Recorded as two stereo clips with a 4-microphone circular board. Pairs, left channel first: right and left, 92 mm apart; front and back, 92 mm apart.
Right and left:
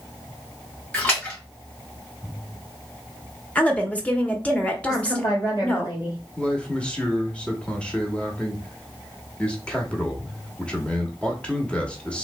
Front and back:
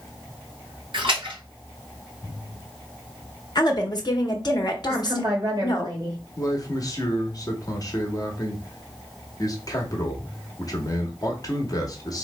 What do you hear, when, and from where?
0.9 s a splash: 155° right, 2 m
3.5 s a woman speaking: 20° right, 0.9 m
4.9 s a woman speaking: 135° right, 2 m
6.4 s a man speaking: 15° right, 0.9 m